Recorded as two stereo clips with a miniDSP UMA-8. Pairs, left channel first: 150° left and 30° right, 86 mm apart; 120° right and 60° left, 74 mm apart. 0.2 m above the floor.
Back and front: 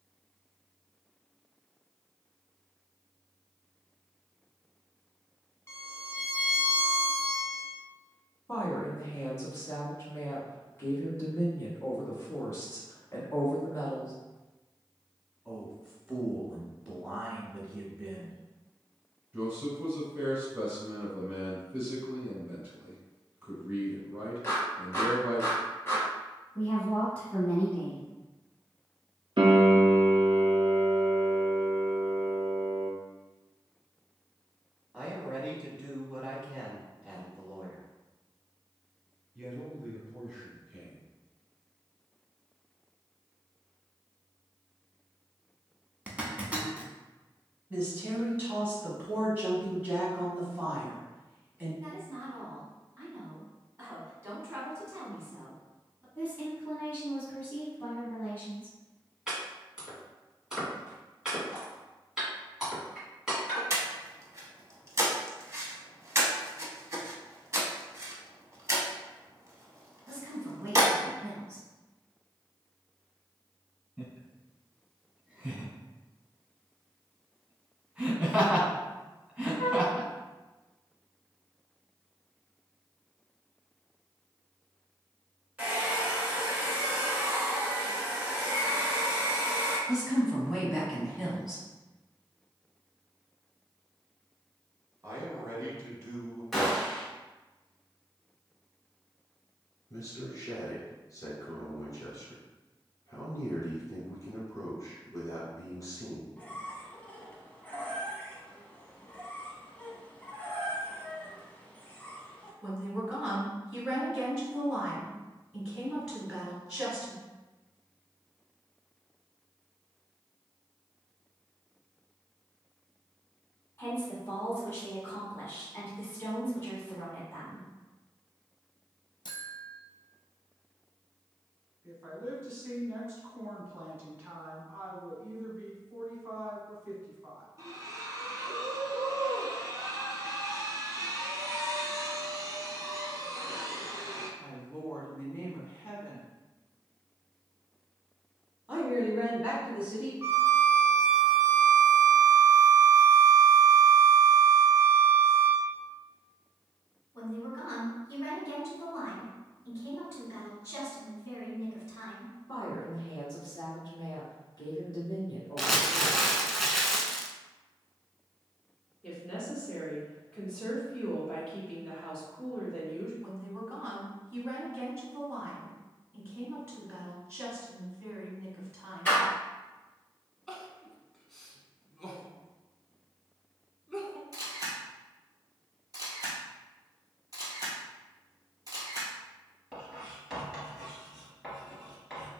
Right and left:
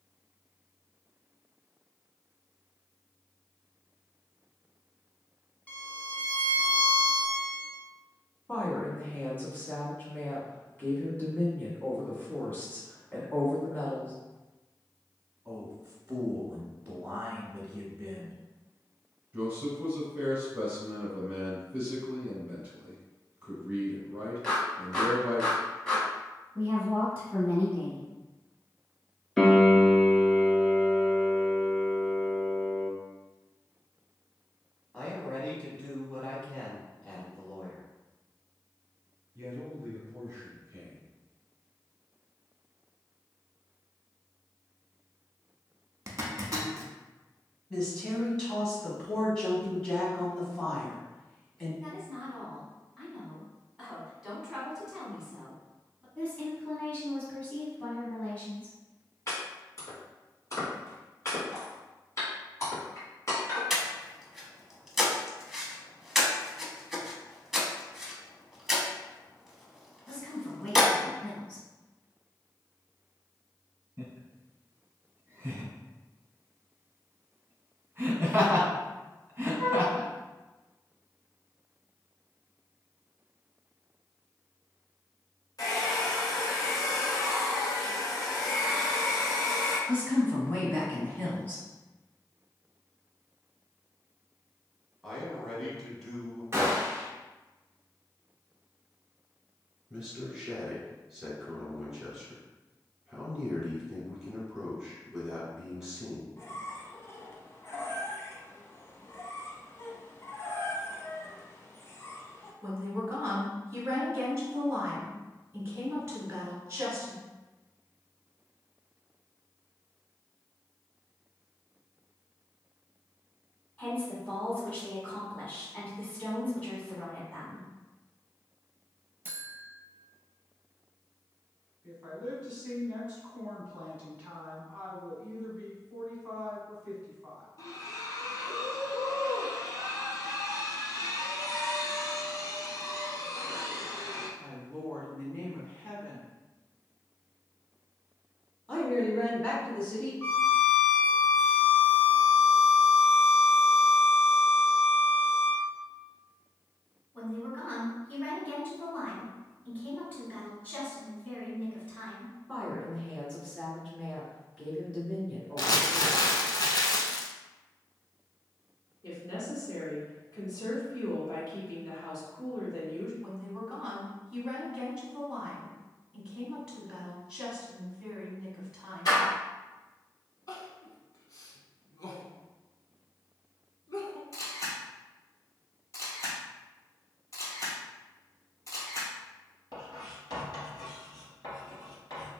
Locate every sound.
5.7 s a violin: straight behind, 1.1 m
8.5 s a woman speaking: 170° right, 1.3 m
15.4 s a man speaking: 40° left, 1.0 m
19.3 s a man speaking: 15° left, 1.7 m
24.4 s a clap: 165° left, 1.1 m
26.6 s a woman speaking: 95° left, 1.5 m
29.4 s a piano: 40° right, 0.6 m
34.9 s a man speaking: 90° right, 1.2 m
39.4 s a man speaking: 55° left, 1.2 m
46.1 s a zipper: 35° left, 0.6 m
47.7 s a woman speaking: 55° right, 1.5 m
51.8 s a woman speaking: 20° right, 1.6 m
56.1 s a woman speaking: 170° right, 1.1 m
59.3 s chopping: 110° right, 1.9 m
63.7 s breathing: 25° right, 0.6 m
70.1 s a woman speaking: 60° right, 1.5 m
74.0 s laughter: 35° left, 1.8 m
79.6 s a flute: 120° right, 1.4 m
85.6 s a hair dryer: 105° right, 1.2 m
89.9 s a woman speaking: 115° right, 1.4 m
95.0 s a man speaking: 45° right, 1.2 m
96.5 s a gunshot: 60° left, 0.9 m
99.9 s a man speaking: 140° left, 1.9 m
106.4 s a squeak: 145° right, 0.6 m
112.6 s a woman speaking: 45° left, 1.3 m
123.8 s a woman speaking: 175° right, 1.8 m
129.2 s a buzzer: 125° left, 0.9 m
131.8 s a woman speaking: 10° left, 1.4 m
137.6 s a splash: 80° right, 0.7 m
144.4 s a woman speaking: 165° right, 1.4 m
148.7 s a woman speaking: 80° right, 1.2 m
150.2 s a violin: 80° right, 0.8 m
157.1 s a woman speaking: 175° right, 1.8 m
162.5 s a woman speaking: 140° left, 1.6 m
165.6 s crumpling: 120° right, 0.5 m
169.0 s a woman speaking: 135° right, 1.9 m
173.2 s a woman speaking: 15° right, 1.5 m
179.1 s a door slam: 140° right, 2.0 m
180.5 s crying: 125° right, 0.6 m
184.3 s a camera shutter: 75° right, 1.2 m
189.7 s writing: 120° right, 1.9 m